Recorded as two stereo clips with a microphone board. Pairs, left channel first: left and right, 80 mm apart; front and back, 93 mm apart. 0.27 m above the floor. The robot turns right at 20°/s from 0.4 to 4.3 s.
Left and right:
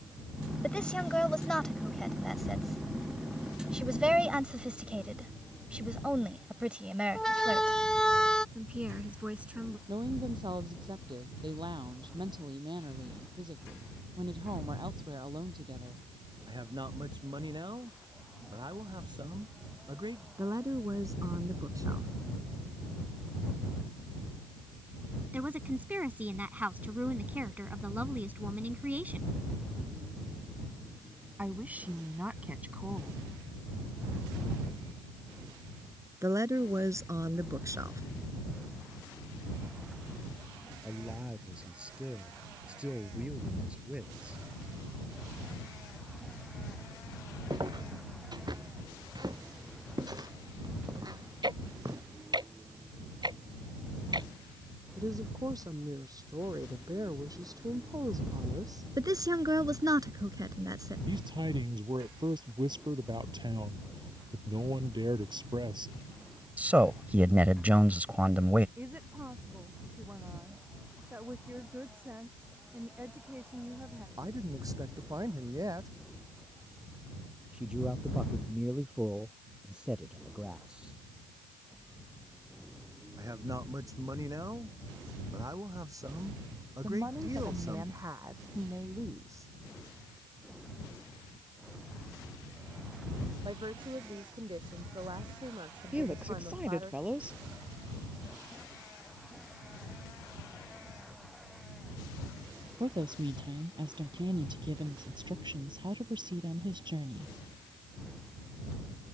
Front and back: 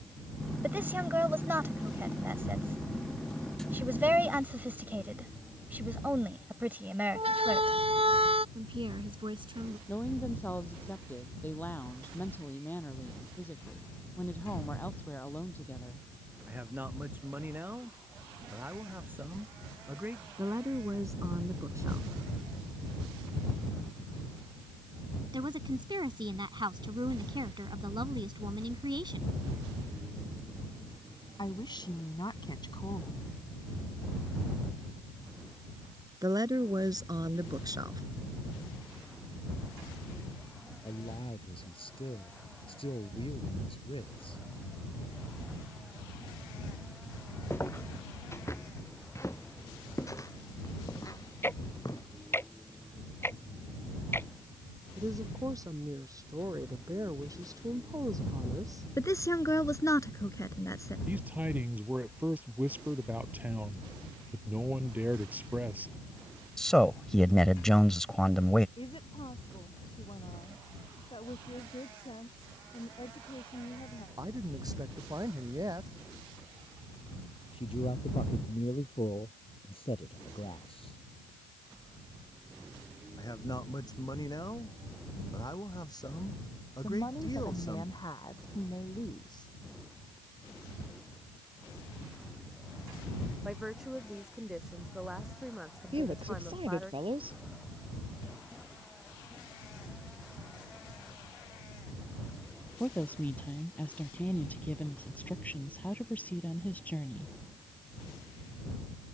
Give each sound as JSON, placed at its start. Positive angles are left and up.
{"t": 0.6, "sound": "a woman speaking", "azimuth_deg": 145}
{"t": 7.2, "sound": "a siren", "azimuth_deg": 175}
{"t": 8.6, "sound": "a woman speaking", "azimuth_deg": -160}
{"t": 9.9, "sound": "a woman speaking", "azimuth_deg": -70}
{"t": 16.5, "sound": "a man speaking", "azimuth_deg": -110}
{"t": 20.4, "sound": "a woman speaking", "azimuth_deg": -125}
{"t": 25.3, "sound": "a woman speaking", "azimuth_deg": -155}
{"t": 31.4, "sound": "a woman speaking", "azimuth_deg": -20}
{"t": 36.2, "sound": "a woman speaking", "azimuth_deg": -135}
{"t": 40.8, "sound": "a man speaking", "azimuth_deg": -15}
{"t": 47.5, "sound": "footsteps", "azimuth_deg": -65}
{"t": 51.4, "sound": "ticking", "azimuth_deg": -65}
{"t": 55.0, "sound": "a woman speaking", "azimuth_deg": -130}
{"t": 59.0, "sound": "a woman speaking", "azimuth_deg": -55}
{"t": 61.1, "sound": "a man speaking", "azimuth_deg": -105}
{"t": 66.6, "sound": "a man speaking", "azimuth_deg": -75}
{"t": 68.8, "sound": "a woman speaking", "azimuth_deg": -25}
{"t": 74.2, "sound": "a man speaking", "azimuth_deg": -130}
{"t": 77.5, "sound": "a man speaking", "azimuth_deg": -10}
{"t": 83.2, "sound": "a man speaking", "azimuth_deg": -45}
{"t": 86.8, "sound": "a woman speaking", "azimuth_deg": -40}
{"t": 93.4, "sound": "a woman speaking", "azimuth_deg": -95}
{"t": 95.9, "sound": "a woman speaking", "azimuth_deg": -165}
{"t": 102.8, "sound": "a woman speaking", "azimuth_deg": -75}